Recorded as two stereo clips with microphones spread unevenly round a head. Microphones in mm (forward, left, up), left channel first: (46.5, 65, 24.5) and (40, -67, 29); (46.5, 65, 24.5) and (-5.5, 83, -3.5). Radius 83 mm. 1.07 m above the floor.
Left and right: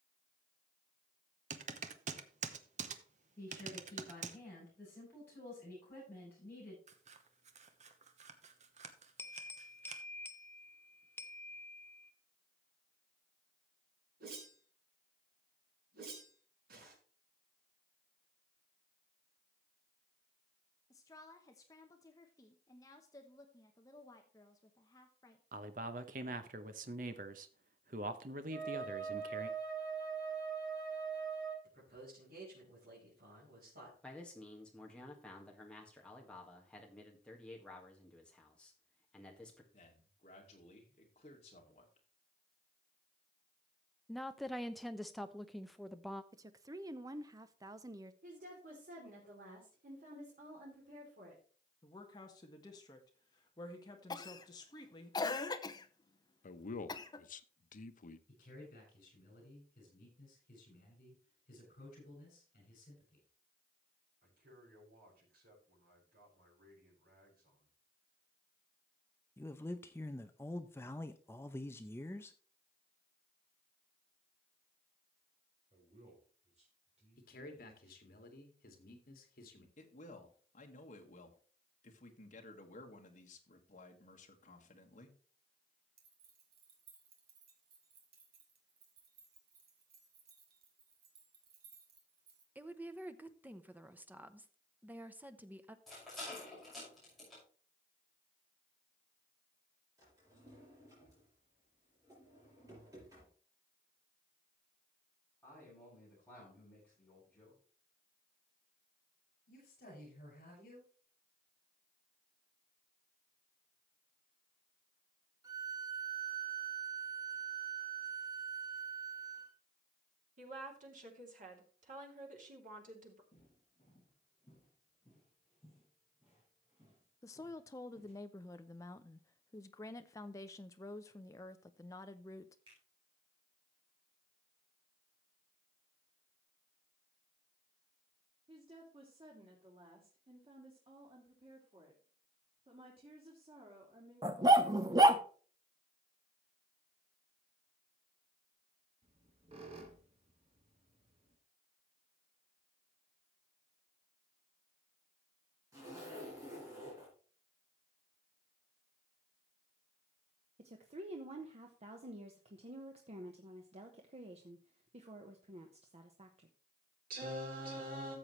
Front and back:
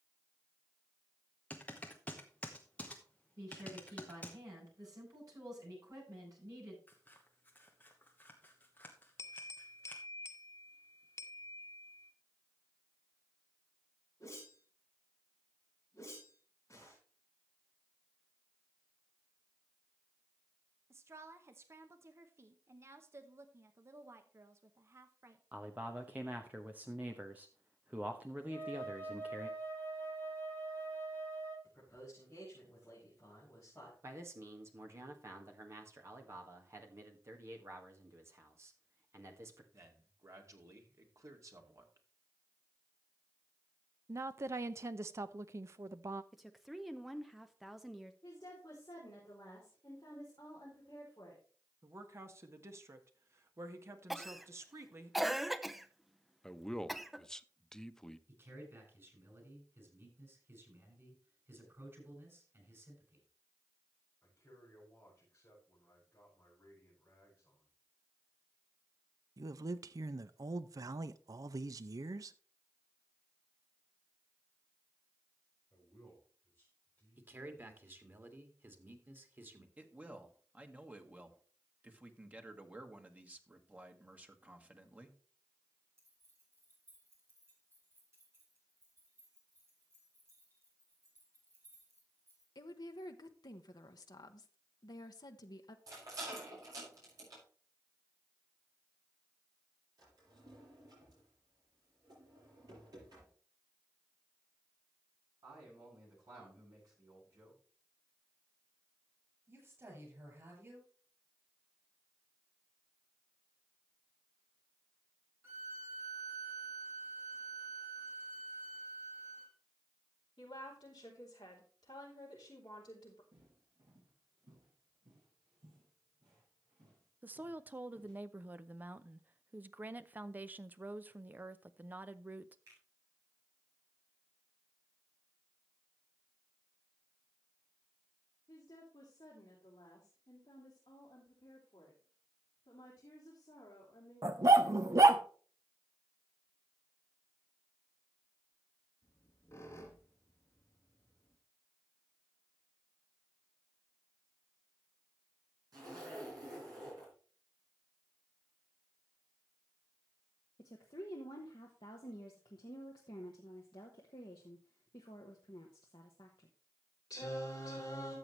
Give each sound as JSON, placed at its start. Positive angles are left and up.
{"t": 1.5, "sound": "typing on a keyboard", "azimuth_deg": -110, "distance_m": 0.8}
{"t": 3.4, "sound": "a woman speaking", "azimuth_deg": 165, "distance_m": 8.5}
{"t": 6.9, "sound": "scissors", "azimuth_deg": -110, "distance_m": 1.1}
{"t": 9.2, "sound": "a bell", "azimuth_deg": 10, "distance_m": 1.0}
{"t": 14.2, "sound": "a whoosh", "azimuth_deg": -90, "distance_m": 5.0}
{"t": 20.9, "sound": "a woman speaking", "azimuth_deg": 155, "distance_m": 0.9}
{"t": 25.5, "sound": "a man speaking", "azimuth_deg": -130, "distance_m": 0.7}
{"t": 28.5, "sound": "a flute", "azimuth_deg": -125, "distance_m": 5.0}
{"t": 31.6, "sound": "a man speaking", "azimuth_deg": -105, "distance_m": 4.5}
{"t": 34.0, "sound": "a man speaking", "azimuth_deg": 170, "distance_m": 1.7}
{"t": 39.7, "sound": "a man speaking", "azimuth_deg": 140, "distance_m": 2.5}
{"t": 44.1, "sound": "a woman speaking", "azimuth_deg": 175, "distance_m": 0.6}
{"t": 46.3, "sound": "a woman speaking", "azimuth_deg": -150, "distance_m": 0.6}
{"t": 48.2, "sound": "a woman speaking", "azimuth_deg": -85, "distance_m": 3.5}
{"t": 51.8, "sound": "a woman speaking", "azimuth_deg": 150, "distance_m": 1.5}
{"t": 54.1, "sound": "a cough", "azimuth_deg": 120, "distance_m": 0.8}
{"t": 56.4, "sound": "a man speaking", "azimuth_deg": 65, "distance_m": 0.8}
{"t": 58.3, "sound": "a man speaking", "azimuth_deg": 125, "distance_m": 7.0}
{"t": 64.2, "sound": "a man speaking", "azimuth_deg": -100, "distance_m": 5.5}
{"t": 69.4, "sound": "a man speaking", "azimuth_deg": 165, "distance_m": 0.5}
{"t": 75.7, "sound": "a man speaking", "azimuth_deg": -145, "distance_m": 4.5}
{"t": 77.2, "sound": "a man speaking", "azimuth_deg": 110, "distance_m": 2.0}
{"t": 79.8, "sound": "a man speaking", "azimuth_deg": 115, "distance_m": 1.7}
{"t": 86.0, "sound": "keys jangling", "azimuth_deg": -125, "distance_m": 1.9}
{"t": 92.5, "sound": "a woman speaking", "azimuth_deg": -15, "distance_m": 0.8}
{"t": 95.9, "sound": "a rattle", "azimuth_deg": 175, "distance_m": 6.0}
{"t": 100.0, "sound": "a drawer", "azimuth_deg": -165, "distance_m": 6.0}
{"t": 105.4, "sound": "a man speaking", "azimuth_deg": 165, "distance_m": 8.5}
{"t": 109.5, "sound": "a woman speaking", "azimuth_deg": 120, "distance_m": 7.0}
{"t": 115.4, "sound": "a violin", "azimuth_deg": -160, "distance_m": 2.0}
{"t": 120.4, "sound": "a woman speaking", "azimuth_deg": -70, "distance_m": 3.0}
{"t": 123.3, "sound": "footsteps", "azimuth_deg": 145, "distance_m": 4.5}
{"t": 127.2, "sound": "a woman speaking", "azimuth_deg": 150, "distance_m": 0.6}
{"t": 132.7, "sound": "a finger snap", "azimuth_deg": -155, "distance_m": 4.5}
{"t": 138.5, "sound": "a woman speaking", "azimuth_deg": -45, "distance_m": 2.5}
{"t": 144.2, "sound": "a dog barking", "azimuth_deg": -135, "distance_m": 0.5}
{"t": 149.0, "sound": "a squeak", "azimuth_deg": -55, "distance_m": 2.0}
{"t": 155.7, "sound": "a zipper", "azimuth_deg": -165, "distance_m": 4.0}
{"t": 160.6, "sound": "a woman speaking", "azimuth_deg": -60, "distance_m": 1.1}
{"t": 167.1, "sound": "singing", "azimuth_deg": -85, "distance_m": 3.0}